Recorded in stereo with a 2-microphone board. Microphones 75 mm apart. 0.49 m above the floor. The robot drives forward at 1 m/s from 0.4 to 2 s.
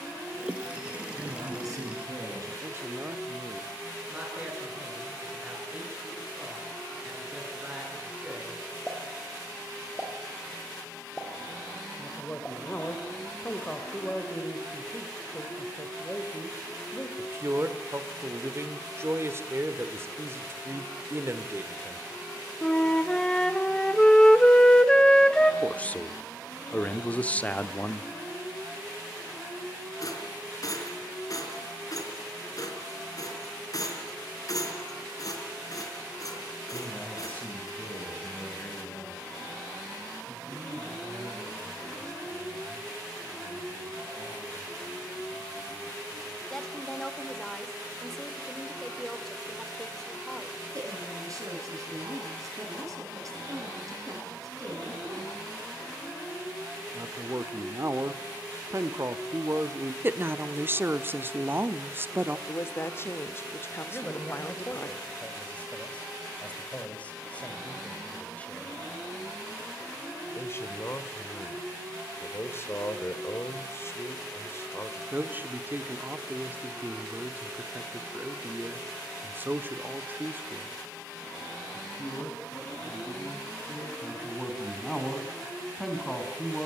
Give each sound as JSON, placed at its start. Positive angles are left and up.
{"t": 1.1, "sound": "a man speaking", "side_deg": -50, "distance_m": 6.0}
{"t": 2.6, "sound": "a man speaking", "side_deg": -35, "distance_m": 1.2}
{"t": 4.1, "sound": "a man speaking", "side_deg": -20, "distance_m": 7.0}
{"t": 8.9, "sound": "a pop", "side_deg": 5, "distance_m": 4.0}
{"t": 12.0, "sound": "a man speaking", "side_deg": 20, "distance_m": 2.5}
{"t": 17.2, "sound": "a man speaking", "side_deg": -35, "distance_m": 1.6}
{"t": 22.6, "sound": "a flute", "side_deg": 10, "distance_m": 1.1}
{"t": 25.6, "sound": "a man speaking", "side_deg": 20, "distance_m": 0.9}
{"t": 30.0, "sound": "a rattle", "side_deg": 50, "distance_m": 4.0}
{"t": 36.7, "sound": "a man speaking", "side_deg": 20, "distance_m": 7.0}
{"t": 40.3, "sound": "a man speaking", "side_deg": -50, "distance_m": 7.5}
{"t": 46.5, "sound": "a woman speaking", "side_deg": 5, "distance_m": 1.9}
{"t": 50.7, "sound": "a woman speaking", "side_deg": -50, "distance_m": 8.0}
{"t": 56.9, "sound": "a man speaking", "side_deg": -40, "distance_m": 1.0}
{"t": 60.0, "sound": "a woman speaking", "side_deg": -30, "distance_m": 0.9}
{"t": 62.5, "sound": "a woman speaking", "side_deg": 30, "distance_m": 1.0}
{"t": 63.9, "sound": "a man speaking", "side_deg": 20, "distance_m": 3.5}
{"t": 70.3, "sound": "a man speaking", "side_deg": 35, "distance_m": 1.7}
{"t": 75.1, "sound": "a man speaking", "side_deg": -25, "distance_m": 1.1}
{"t": 81.7, "sound": "a man speaking", "side_deg": 35, "distance_m": 4.0}
{"t": 84.0, "sound": "a man speaking", "side_deg": 0, "distance_m": 4.5}